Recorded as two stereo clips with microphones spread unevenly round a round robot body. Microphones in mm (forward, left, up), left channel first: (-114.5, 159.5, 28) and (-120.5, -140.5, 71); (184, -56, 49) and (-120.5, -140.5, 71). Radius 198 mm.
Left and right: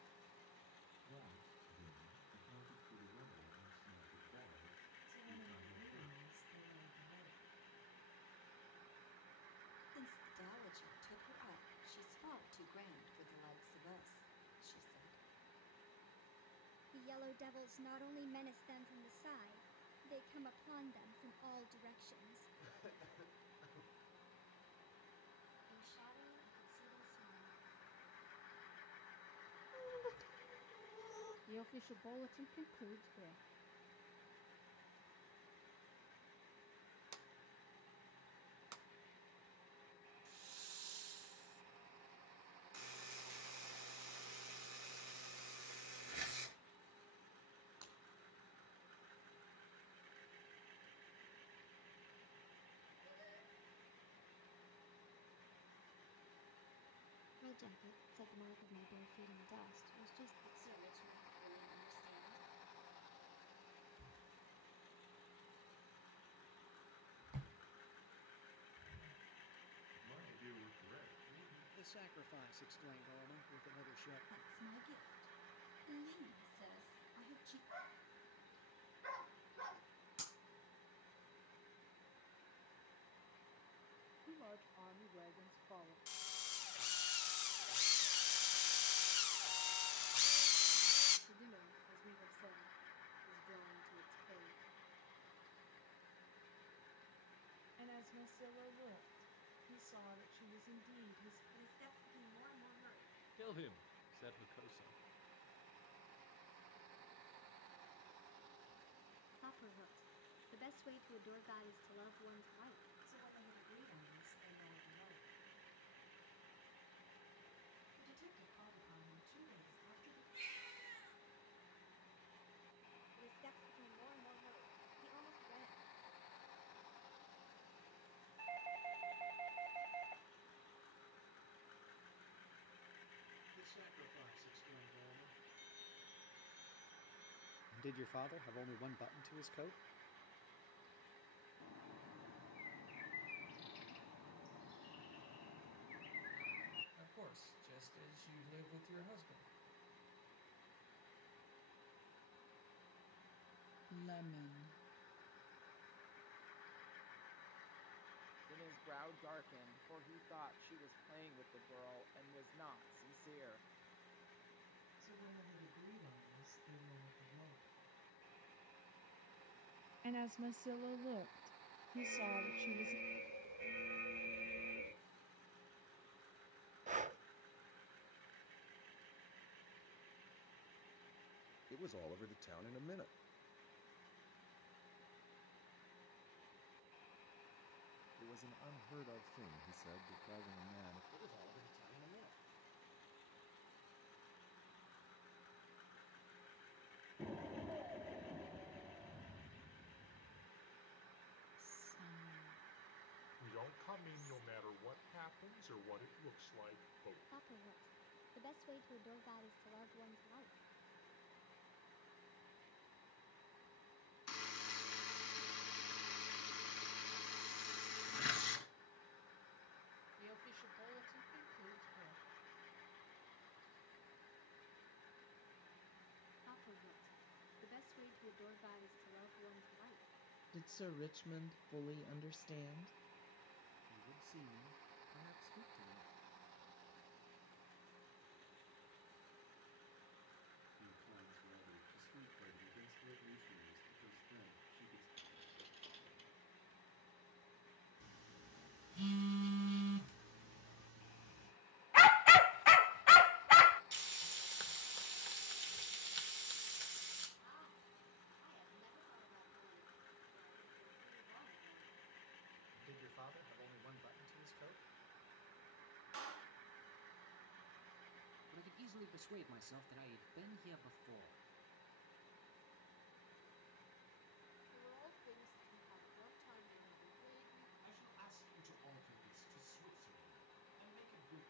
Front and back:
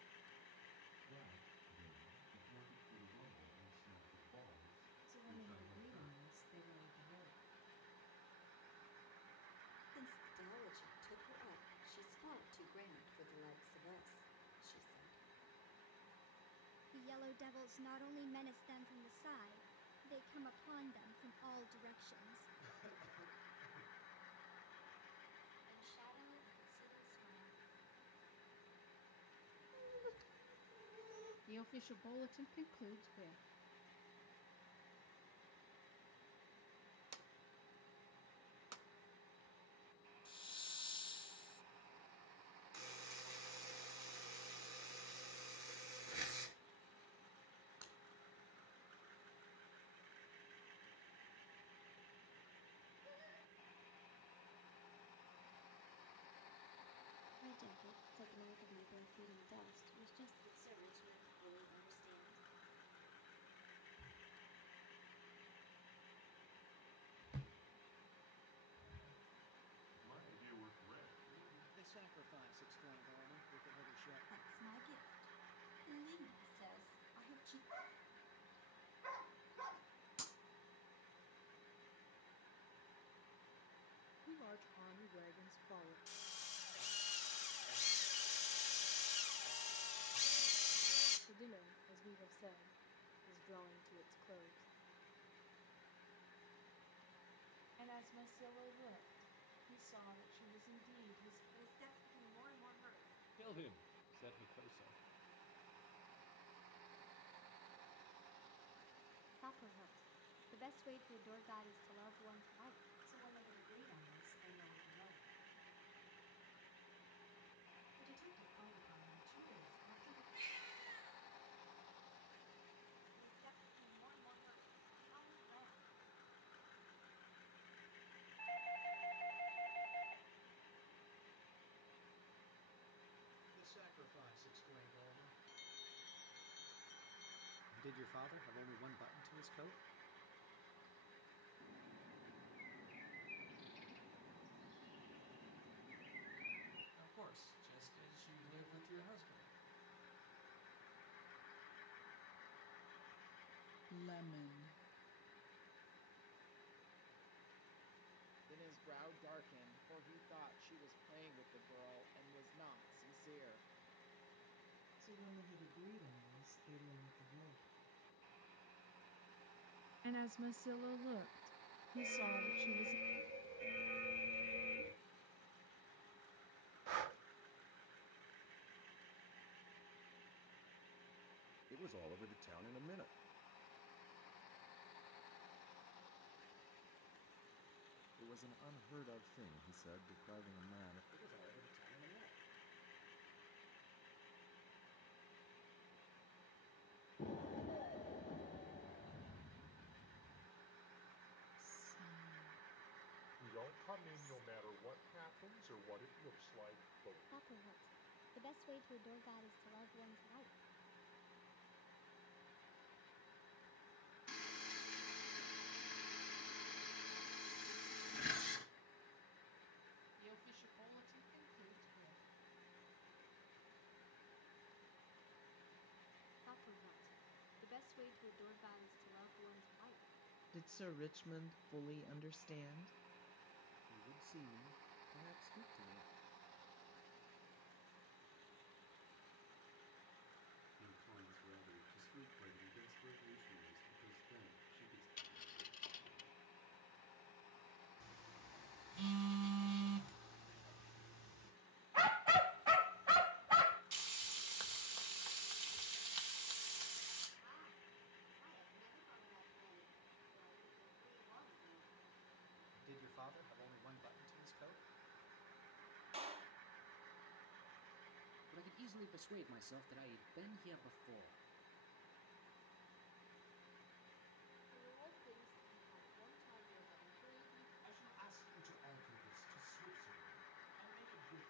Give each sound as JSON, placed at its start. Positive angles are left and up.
{"t": 1.1, "sound": "a man speaking", "azimuth_deg": -160, "distance_m": 3.5}
{"t": 5.1, "sound": "a woman speaking", "azimuth_deg": -105, "distance_m": 4.5}
{"t": 9.9, "sound": "a woman speaking", "azimuth_deg": 75, "distance_m": 2.0}
{"t": 16.9, "sound": "a woman speaking", "azimuth_deg": -140, "distance_m": 0.7}
{"t": 22.6, "sound": "laughter", "azimuth_deg": 60, "distance_m": 2.5}
{"t": 25.7, "sound": "a woman speaking", "azimuth_deg": -130, "distance_m": 4.5}
{"t": 29.7, "sound": "laughter", "azimuth_deg": 145, "distance_m": 1.0}
{"t": 31.5, "sound": "a woman speaking", "azimuth_deg": 30, "distance_m": 0.7}
{"t": 37.1, "sound": "a drawer", "azimuth_deg": -120, "distance_m": 1.3}
{"t": 40.2, "sound": "a hiss", "azimuth_deg": -55, "distance_m": 0.7}
{"t": 42.7, "sound": "a buzzer", "azimuth_deg": -125, "distance_m": 7.5}
{"t": 47.8, "sound": "breaking glass", "azimuth_deg": -115, "distance_m": 3.5}
{"t": 53.0, "sound": "singing", "azimuth_deg": -105, "distance_m": 6.0}
{"t": 57.4, "sound": "a woman speaking", "azimuth_deg": 75, "distance_m": 1.4}
{"t": 60.4, "sound": "a woman speaking", "azimuth_deg": -135, "distance_m": 10.0}
{"t": 64.0, "sound": "a thud", "azimuth_deg": -110, "distance_m": 9.0}
{"t": 69.9, "sound": "a man speaking", "azimuth_deg": -145, "distance_m": 4.5}
{"t": 71.7, "sound": "a man speaking", "azimuth_deg": 130, "distance_m": 0.9}
{"t": 74.3, "sound": "a woman speaking", "azimuth_deg": -140, "distance_m": 4.0}
{"t": 77.7, "sound": "a dog barking", "azimuth_deg": -140, "distance_m": 4.0}
{"t": 80.2, "sound": "breaking glass", "azimuth_deg": -110, "distance_m": 9.5}
{"t": 84.3, "sound": "a woman speaking", "azimuth_deg": 0, "distance_m": 0.9}
{"t": 86.1, "sound": "a drill", "azimuth_deg": 85, "distance_m": 1.2}
{"t": 91.3, "sound": "a woman speaking", "azimuth_deg": -45, "distance_m": 1.1}
{"t": 97.8, "sound": "a woman speaking", "azimuth_deg": -140, "distance_m": 3.0}
{"t": 101.5, "sound": "a woman speaking", "azimuth_deg": -145, "distance_m": 5.5}
{"t": 103.4, "sound": "a man speaking", "azimuth_deg": 75, "distance_m": 0.9}
{"t": 109.4, "sound": "a woman speaking", "azimuth_deg": 100, "distance_m": 1.6}
{"t": 113.1, "sound": "a woman speaking", "azimuth_deg": -130, "distance_m": 5.5}
{"t": 118.0, "sound": "a woman speaking", "azimuth_deg": -125, "distance_m": 6.5}
{"t": 120.3, "sound": "a baby crying", "azimuth_deg": -125, "distance_m": 7.0}
{"t": 123.2, "sound": "a woman speaking", "azimuth_deg": 155, "distance_m": 3.0}
{"t": 128.4, "sound": "a doorbell", "azimuth_deg": -170, "distance_m": 3.5}
{"t": 133.5, "sound": "a man speaking", "azimuth_deg": -130, "distance_m": 8.5}
{"t": 135.5, "sound": "a bell", "azimuth_deg": 5, "distance_m": 1.2}
{"t": 137.7, "sound": "a man speaking", "azimuth_deg": 145, "distance_m": 1.1}
{"t": 141.6, "sound": "a bird", "azimuth_deg": 125, "distance_m": 1.4}
{"t": 146.9, "sound": "a man speaking", "azimuth_deg": -155, "distance_m": 4.0}
{"t": 153.9, "sound": "a woman speaking", "azimuth_deg": 55, "distance_m": 0.8}
{"t": 158.5, "sound": "a woman speaking", "azimuth_deg": 175, "distance_m": 0.7}
{"t": 165.0, "sound": "a woman speaking", "azimuth_deg": -105, "distance_m": 5.5}
{"t": 170.0, "sound": "a woman speaking", "azimuth_deg": -150, "distance_m": 0.8}
{"t": 172.0, "sound": "an alarm", "azimuth_deg": -120, "distance_m": 8.5}
{"t": 176.9, "sound": "breathing", "azimuth_deg": -165, "distance_m": 0.5}
{"t": 181.7, "sound": "a man speaking", "azimuth_deg": 115, "distance_m": 0.7}
{"t": 188.2, "sound": "a man speaking", "azimuth_deg": 65, "distance_m": 0.6}
{"t": 191.1, "sound": "a man speaking", "azimuth_deg": 100, "distance_m": 1.9}
{"t": 197.2, "sound": "an explosion", "azimuth_deg": 0, "distance_m": 0.9}
{"t": 201.6, "sound": "whispering", "azimuth_deg": -165, "distance_m": 0.9}
{"t": 203.4, "sound": "a man speaking", "azimuth_deg": 100, "distance_m": 1.7}
{"t": 207.3, "sound": "a woman speaking", "azimuth_deg": 55, "distance_m": 0.6}
{"t": 214.3, "sound": "a buzzer", "azimuth_deg": 125, "distance_m": 3.0}
{"t": 220.2, "sound": "a woman speaking", "azimuth_deg": -155, "distance_m": 3.5}
{"t": 226.5, "sound": "a woman speaking", "azimuth_deg": 50, "distance_m": 1.2}
{"t": 230.5, "sound": "a woman speaking", "azimuth_deg": 90, "distance_m": 0.8}
{"t": 233.9, "sound": "a man speaking", "azimuth_deg": -115, "distance_m": 0.9}
{"t": 240.8, "sound": "a man speaking", "azimuth_deg": -135, "distance_m": 5.0}
{"t": 245.2, "sound": "a dropped coin", "azimuth_deg": -40, "distance_m": 0.5}
{"t": 248.0, "sound": "a phone buzzing", "azimuth_deg": -135, "distance_m": 6.0}
{"t": 251.9, "sound": "a dog barking", "azimuth_deg": 115, "distance_m": 0.6}
{"t": 253.9, "sound": "frying", "azimuth_deg": -145, "distance_m": 3.0}
{"t": 257.4, "sound": "a woman speaking", "azimuth_deg": -135, "distance_m": 8.0}
{"t": 262.7, "sound": "a man speaking", "azimuth_deg": -130, "distance_m": 2.5}
{"t": 266.1, "sound": "a clap", "azimuth_deg": -100, "distance_m": 1.1}
{"t": 268.5, "sound": "a man speaking", "azimuth_deg": -125, "distance_m": 1.2}
{"t": 274.7, "sound": "a woman speaking", "azimuth_deg": 90, "distance_m": 1.8}
{"t": 277.8, "sound": "a man speaking", "azimuth_deg": -130, "distance_m": 5.5}